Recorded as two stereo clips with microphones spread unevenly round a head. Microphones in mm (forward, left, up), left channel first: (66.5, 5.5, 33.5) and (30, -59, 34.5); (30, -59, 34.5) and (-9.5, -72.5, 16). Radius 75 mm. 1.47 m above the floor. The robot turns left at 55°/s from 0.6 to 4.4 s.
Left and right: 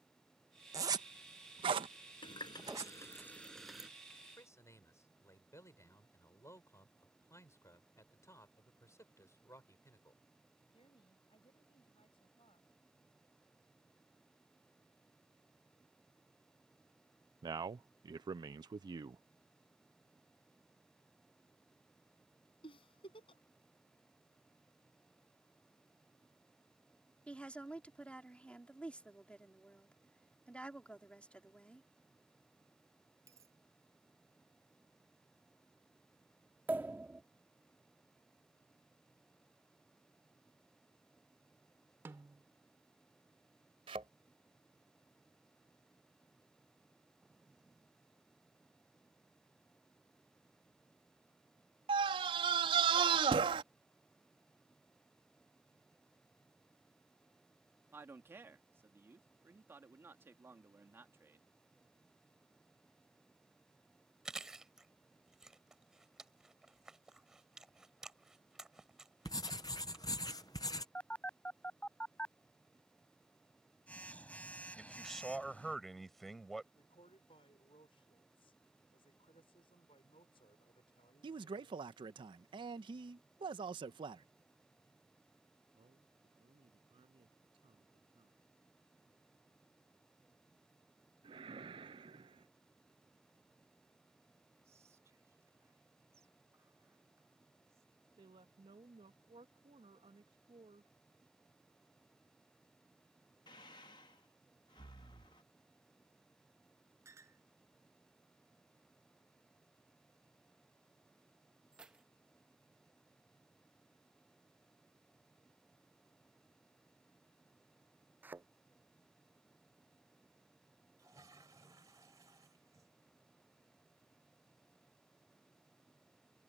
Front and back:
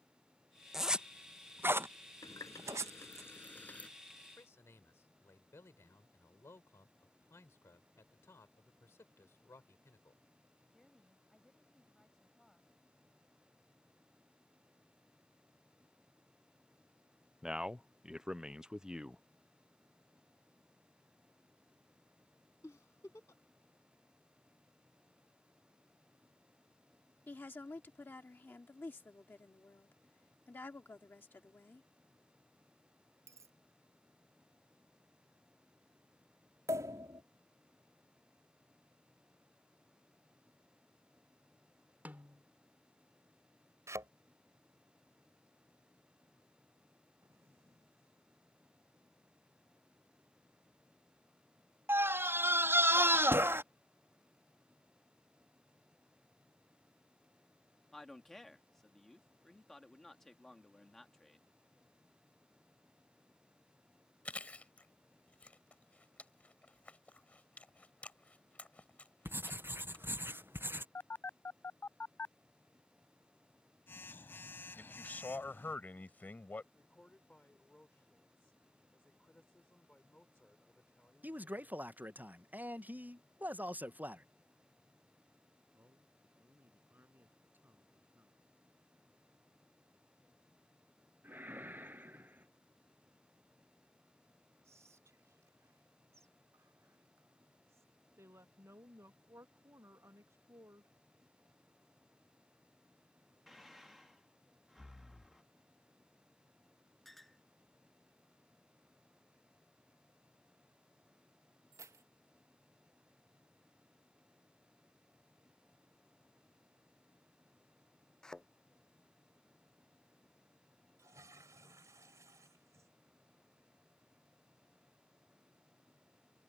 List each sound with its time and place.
0.7 s a zipper: 75° right; by 3.2 s 150° left
2.2 s a running tap: 55° left; by 3.9 s 40° right
4.4 s a man speaking: 15° left; by 10.2 s 10° left
10.7 s a woman speaking: 105° left
17.4 s a man speaking: 95° right
22.6 s a giggle: 75° left
27.3 s a woman speaking: 10° right
33.3 s a dropped coin: 175° left
36.7 s a pop: 165° left
42.0 s a snare drum: 100° right
43.9 s a thud: 150° right
47.2 s an explosion: 155° left
51.9 s a scream: 130° right
57.9 s a man speaking: 60° right
64.2 s chewing: 35° right
69.2 s writing: 125° left
71.0 s a phone buzzing: 10° right
74.8 s a man speaking: 25° right
76.8 s a man speaking: 90° left
81.2 s a man speaking: 105° right
85.7 s a man speaking: 120° right
91.2 s a whoosh: 120° right
94.6 s whispering: 175° left
98.2 s a woman speaking: 145° right
103.5 s breathing: 85° left
107.0 s a clink: 65° right
111.7 s keys jangling: 160° left
118.2 s a thud: 50° right
121.0 s a toilet flushing: 175° left